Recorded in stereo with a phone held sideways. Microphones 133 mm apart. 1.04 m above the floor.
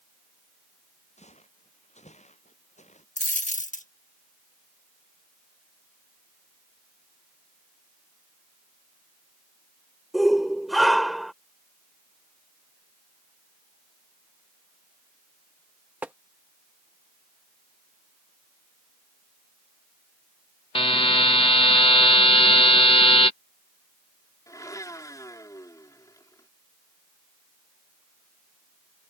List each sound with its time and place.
1.2 s footsteps: 60° left (ahead or behind)
3.2 s a dropped coin: 70° left (ahead or behind)
10.1 s a shout: centre (ahead or behind)
16.0 s tapping: 15° right (ahead or behind)
20.8 s a buzzer: 40° left (ahead or behind)
24.5 s a blender: 25° left (ahead or behind)